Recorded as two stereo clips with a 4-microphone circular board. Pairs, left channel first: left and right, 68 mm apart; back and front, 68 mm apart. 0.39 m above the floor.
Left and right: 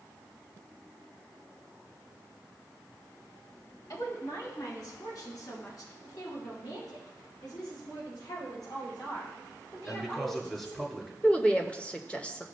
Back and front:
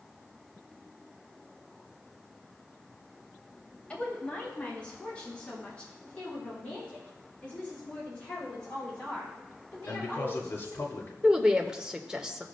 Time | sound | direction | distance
3.9 | a woman speaking | 110° left | 1.6 m
9.9 | a man speaking | 175° left | 1.8 m
11.2 | a woman speaking | 60° left | 0.9 m